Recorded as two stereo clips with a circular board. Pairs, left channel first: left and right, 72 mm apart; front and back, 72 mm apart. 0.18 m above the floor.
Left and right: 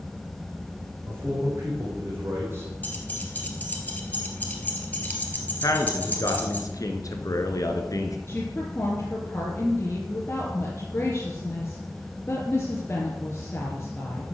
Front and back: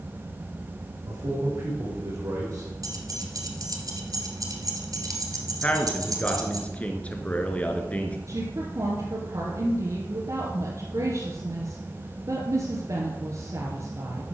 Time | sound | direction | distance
1.1 | a man speaking | 145° right | 7.5 m
2.8 | keys jangling | 155° left | 2.5 m
5.6 | a man speaking | 70° left | 2 m
8.3 | a woman speaking | 150° left | 3 m